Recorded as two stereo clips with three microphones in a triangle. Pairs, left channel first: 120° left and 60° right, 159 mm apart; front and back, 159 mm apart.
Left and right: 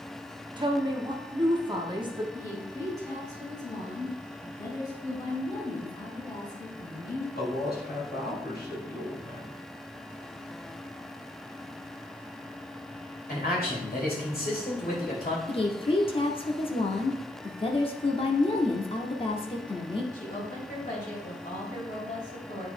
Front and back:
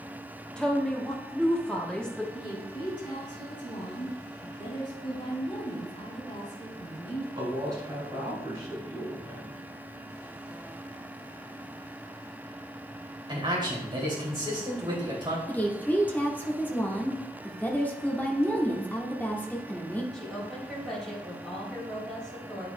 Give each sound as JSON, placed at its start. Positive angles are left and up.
{"t": 0.6, "sound": "a woman speaking", "azimuth_deg": -80, "distance_m": 0.8}
{"t": 2.3, "sound": "a woman speaking", "azimuth_deg": 55, "distance_m": 3.0}
{"t": 7.3, "sound": "a man speaking", "azimuth_deg": 115, "distance_m": 3.5}
{"t": 13.3, "sound": "a man speaking", "azimuth_deg": 120, "distance_m": 3.0}
{"t": 15.5, "sound": "a woman speaking", "azimuth_deg": 75, "distance_m": 0.9}
{"t": 20.1, "sound": "a woman speaking", "azimuth_deg": 85, "distance_m": 3.5}